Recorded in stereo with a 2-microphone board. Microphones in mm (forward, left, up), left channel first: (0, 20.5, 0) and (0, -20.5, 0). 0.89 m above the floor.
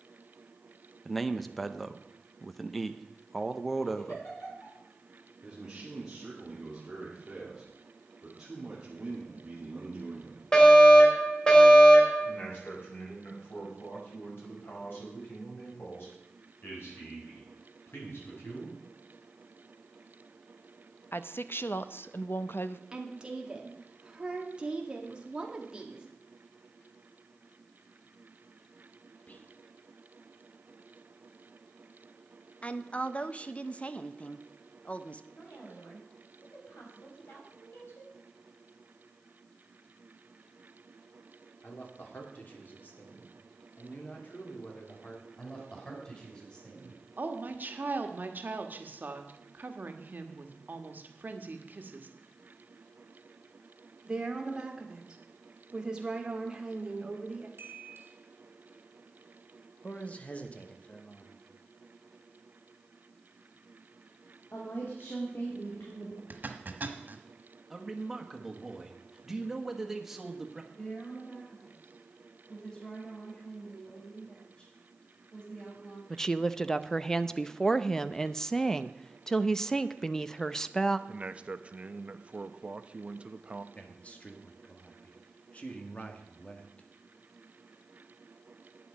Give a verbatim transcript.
The name is Bedloe, with an E, all the world over. His machine certainly goes very fast, but too much wind will be the undoing of it. Next afternoon at four o'clock he went to the palace of the King of Naples. Is he pleased with you? Add six shallots and one clove. And David, her David was one of these. And although she didn't say anything, old Miss... My Eleanor, is it possible to doubt her engagement? I left the harp to choose its theme, and knew not truly whether the harp... I left the harp to choose its theme. Oh, my child, my child, she sobbed, covering him with almost frenzied kisses. There on the back of it, with his right arm hanging over the edge. Horace hesitated for a moment. A light shone faintly between the... A remarkable boy. Do you know whether they've sold the... Br there on the back of it, with his right arm hanging over the edge, was the outline... But she lifted up her hands before him and sang, till he sank beneath her spell. The next afternoon at four o'clock he went to the palace. And the street went gliding, shooting right and left.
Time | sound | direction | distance
1.1 | a man speaking | 5° left (ahead or behind) | 0.7 m
4.0 | a giggle | 70° left (ahead or behind) | 7.5 m
5.4 | a man speaking | 15° right (ahead or behind) | 2.5 m
10.5 | a fire alarm | 25° left (ahead or behind) | 5 m
12.2 | a man speaking | 60° left (ahead or behind) | 6 m
16.6 | a man speaking | 80° left | 5.5 m
21.1 | a woman speaking | 60° left (ahead or behind) | 0.6 m
22.9 | a woman speaking | 20° right (ahead or behind) | 2 m
29.3 | whispering | 40° left (ahead or behind) | 1.2 m
32.6 | a woman speaking | 30° left (ahead or behind) | 0.7 m
35.3 | a woman speaking | 75° left (ahead or behind) | 5 m
41.6 | a man speaking | 45° left (ahead or behind) | 2.5 m
45.4 | a man speaking | 30° left (ahead or behind) | 5.5 m
47.2 | a woman speaking | 50° right (ahead or behind) | 1.4 m
54.0 | a woman speaking | 20° right (ahead or behind) | 2 m
57.6 | a chime | 65° right (ahead or behind) | 2 m
59.8 | a man speaking | 30° left (ahead or behind) | 1.2 m
64.5 | a woman speaking | 65° left (ahead or behind) | 2.5 m
66.3 | a zipper | 45° right (ahead or behind) | 1.2 m
67.7 | a man speaking | 10° right (ahead or behind) | 1.5 m
70.7 | a woman speaking | 30° left (ahead or behind) | 5.5 m
76.1 | a woman speaking | 15° left (ahead or behind) | 0.5 m
81.1 | a man speaking | 30° right (ahead or behind) | 0.7 m
83.8 | a man speaking | 35° left (ahead or behind) | 1.7 m